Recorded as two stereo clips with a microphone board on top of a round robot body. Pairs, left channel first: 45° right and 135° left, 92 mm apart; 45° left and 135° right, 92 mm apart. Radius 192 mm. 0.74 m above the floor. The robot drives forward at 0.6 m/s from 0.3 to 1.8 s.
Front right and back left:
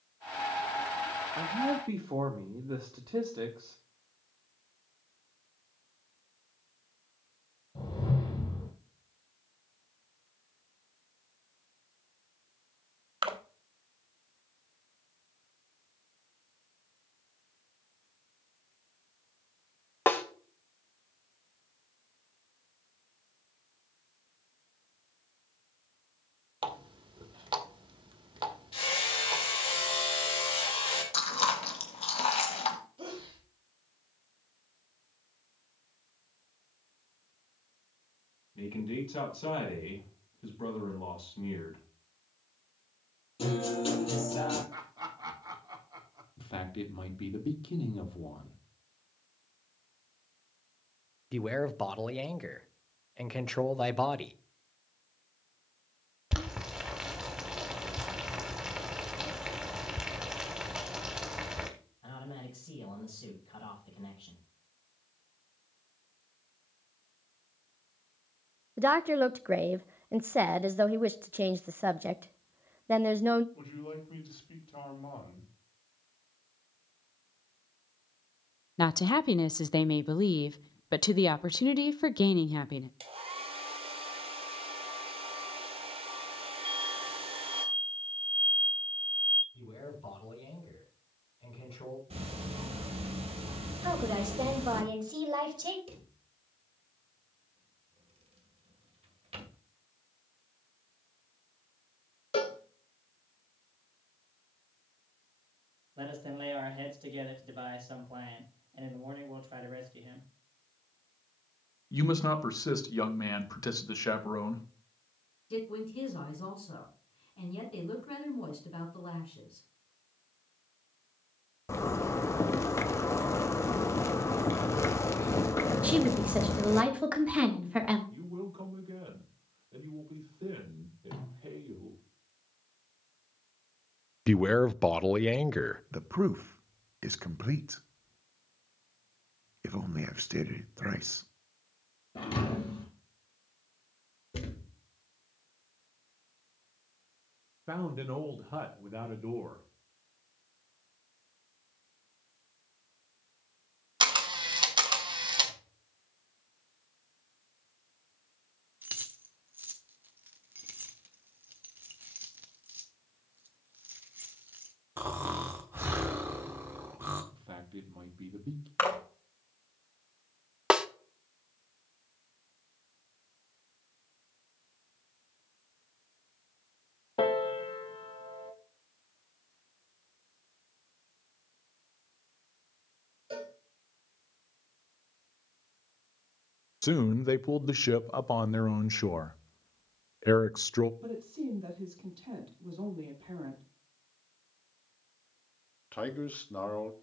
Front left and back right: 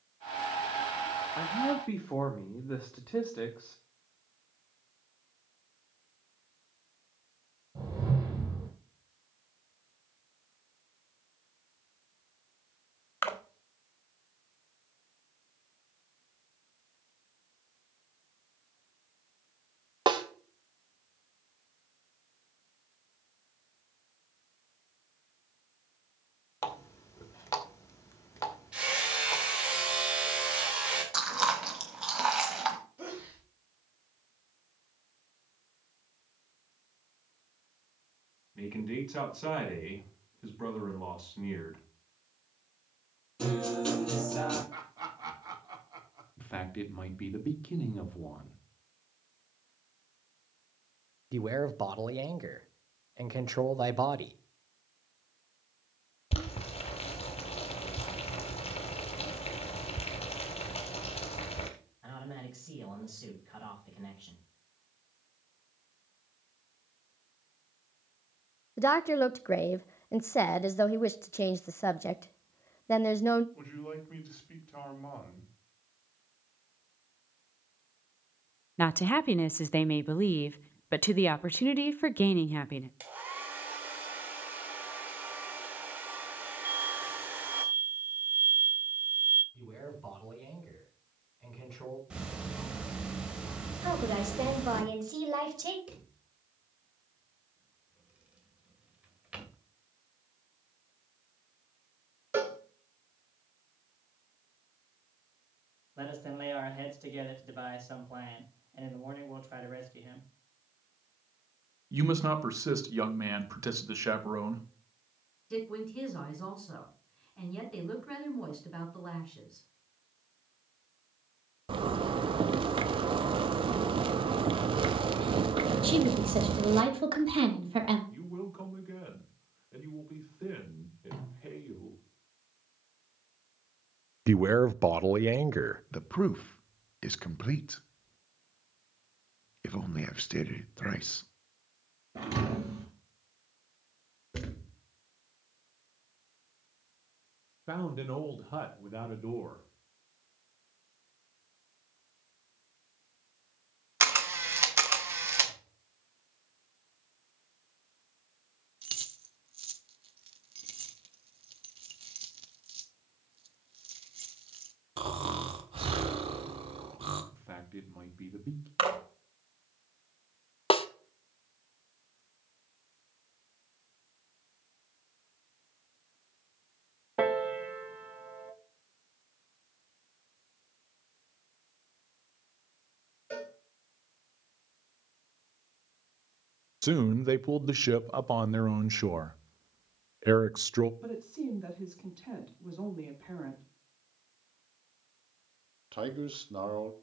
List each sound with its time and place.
1.4 s a man speaking: 100° left, 1.4 m; by 3.8 s 115° left, 1.5 m
7.8 s a whoosh: 80° right, 5 m
13.2 s a splash: 110° left, 1.3 m
20.1 s a snare drum: 110° right, 1.9 m
26.6 s a running tap: 105° left, 1.4 m
28.7 s hammering: 55° right, 3 m
31.1 s chewing: 50° right, 1.0 m
33.0 s a sneeze: 155° left, 4.5 m
38.5 s a man speaking: 50° right, 7 m
43.4 s a guitar: 35° right, 7.5 m
44.7 s laughter: straight behind, 3 m
46.4 s a man speaking: 30° right, 1.7 m
51.3 s a man speaking: 125° right, 0.9 m
56.3 s boiling: 55° left, 0.9 m
62.0 s a man speaking: 50° right, 7 m
68.8 s a woman speaking: 85° left, 0.6 m
73.5 s a man speaking: 30° right, 3 m
78.8 s a woman speaking: 20° right, 0.6 m
83.0 s a hair dryer: 150° left, 1.0 m
86.7 s an explosion: 165° left, 0.6 m
89.5 s a man speaking: 40° right, 7.5 m
92.1 s ticking: 145° left, 1.5 m
93.8 s a woman speaking: 175° left, 4 m
95.9 s a drawer: 145° left, 2 m
102.3 s a cowbell: 65° right, 0.7 m
106.0 s a man speaking: 160° left, 4.5 m
111.9 s a man speaking: 85° right, 1.8 m
115.5 s a woman speaking: 40° right, 6.5 m
121.7 s a zipper: 105° right, 0.8 m
125.8 s a woman speaking: 150° right, 3 m
128.1 s a man speaking: 145° left, 5 m
131.1 s a snare drum: 80° right, 5 m
134.3 s a man speaking: 120° right, 0.5 m
135.9 s a man speaking: 105° left, 0.8 m
142.2 s a thud: 80° right, 2.5 m
144.3 s a thud: 40° right, 0.9 m
147.7 s a man speaking: 175° right, 1.5 m
154.0 s a camera shutter: 160° left, 1.6 m
158.8 s keys jangling: 155° right, 0.8 m
165.0 s snoring: 160° right, 1.1 m
167.3 s a man speaking: 160° left, 1.6 m
168.8 s a splash: 110° right, 2.5 m
170.7 s a snare drum: 55° left, 0.8 m
177.2 s a piano: 60° right, 1.5 m
183.3 s a cowbell: 120° left, 3.5 m
186.8 s a man speaking: 90° right, 0.6 m
191.0 s a woman speaking: 145° left, 5 m
195.9 s a man speaking: 115° right, 1.5 m